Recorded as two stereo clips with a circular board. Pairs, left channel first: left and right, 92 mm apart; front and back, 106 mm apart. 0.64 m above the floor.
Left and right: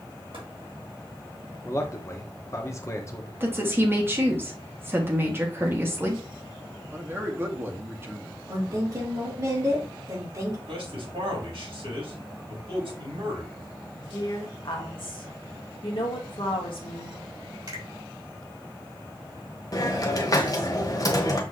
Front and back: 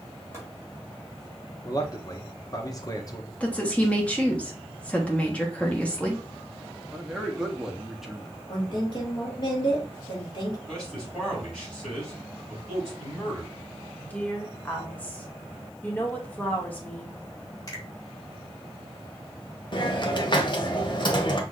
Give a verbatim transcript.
Reluctantly, Bobby's glance went. That's as he may choose, said the Major courteously. A very good one, returned. One thinking won't mend it, then think. Less this barley, she says. The float's been murdered. Dear Alice, you know what flowers mean.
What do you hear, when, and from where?
0.3 s chopping: 65° right, 2.5 m
1.6 s a man speaking: 45° left, 0.9 m
3.4 s a woman speaking: 60° right, 1.1 m
6.9 s a man speaking: 95° right, 0.9 m
8.5 s a woman speaking: 40° right, 2.5 m
10.7 s a man speaking: 85° right, 3 m
14.1 s a woman speaking: 75° left, 1.2 m
17.7 s a finger snap: 50° right, 2.5 m
19.7 s a hiss: 40° left, 0.8 m